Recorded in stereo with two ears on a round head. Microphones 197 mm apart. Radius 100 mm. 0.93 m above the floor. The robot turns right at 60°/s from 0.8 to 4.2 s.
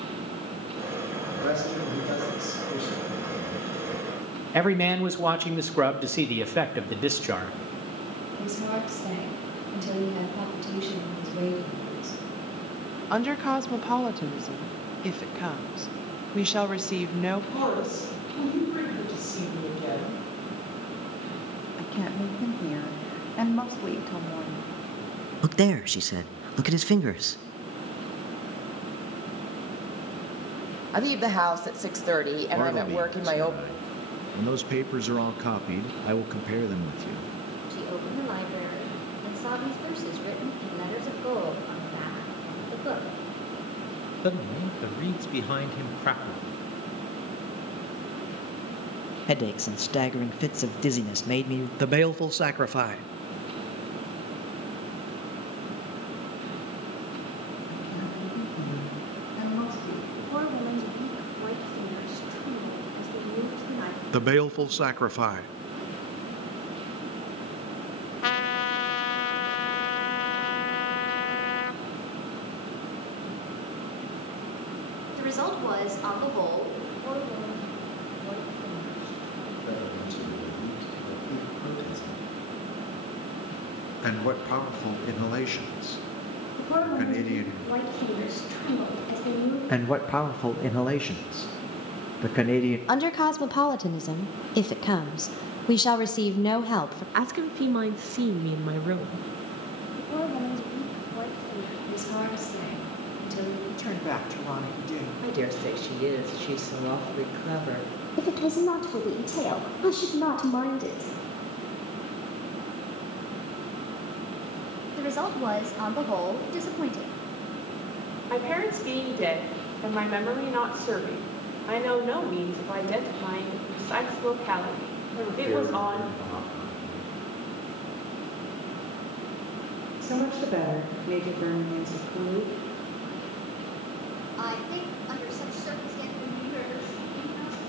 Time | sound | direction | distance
1.4 | a man speaking | 80° right | 7 m
4.5 | a man speaking | 10° right (ahead or behind) | 1.2 m
8.4 | a woman speaking | 30° right (ahead or behind) | 5.5 m
13.1 | a woman speaking | 5° right (ahead or behind) | 1.0 m
17.5 | a woman speaking | 20° left (ahead or behind) | 9.5 m
21.8 | a woman speaking | 10° left (ahead or behind) | 1.9 m
25.4 | a man speaking | 60° right (ahead or behind) | 0.6 m
30.9 | a woman speaking | 15° right (ahead or behind) | 1.3 m
32.5 | a man speaking | 50° right (ahead or behind) | 0.6 m
37.7 | a woman speaking | 25° right (ahead or behind) | 3.5 m
44.2 | a man speaking | 40° left (ahead or behind) | 0.9 m
49.3 | a man speaking | 25° left (ahead or behind) | 0.6 m
51.8 | a man speaking | 45° right (ahead or behind) | 0.6 m
57.7 | a woman speaking | 80° left | 8 m
60.2 | a woman speaking | 75° right (ahead or behind) | 3.5 m
64.1 | a man speaking | 65° right (ahead or behind) | 0.6 m
68.2 | a trumpet | 65° left (ahead or behind) | 0.9 m
75.2 | a woman speaking | 75° right (ahead or behind) | 3.5 m
76.9 | a woman speaking | 10° right (ahead or behind) | 4 m
79.7 | a man speaking | 60° left (ahead or behind) | 8 m
84.0 | a man speaking | 60° left (ahead or behind) | 2 m
86.6 | a woman speaking | 80° left | 5.5 m
89.7 | a man speaking | 5° left (ahead or behind) | 0.9 m
92.9 | a woman speaking | 20° left (ahead or behind) | 0.9 m
97.1 | a woman speaking | 50° right (ahead or behind) | 0.7 m
100.0 | a woman speaking | 20° left (ahead or behind) | 1.7 m
101.9 | a woman speaking | 55° left (ahead or behind) | 5 m
103.7 | a man speaking | 15° left (ahead or behind) | 1.7 m
105.2 | a woman speaking | 50° right (ahead or behind) | 3.5 m
108.2 | a woman speaking | 20° left (ahead or behind) | 1.6 m
115.0 | a woman speaking | 10° right (ahead or behind) | 2 m
118.3 | a woman speaking | 10° right (ahead or behind) | 4 m
125.1 | a man speaking | 5° left (ahead or behind) | 3 m
130.0 | a woman speaking | 35° right (ahead or behind) | 2.5 m
134.4 | a woman speaking | 15° right (ahead or behind) | 3.5 m
136.2 | a woman speaking | 15° left (ahead or behind) | 4 m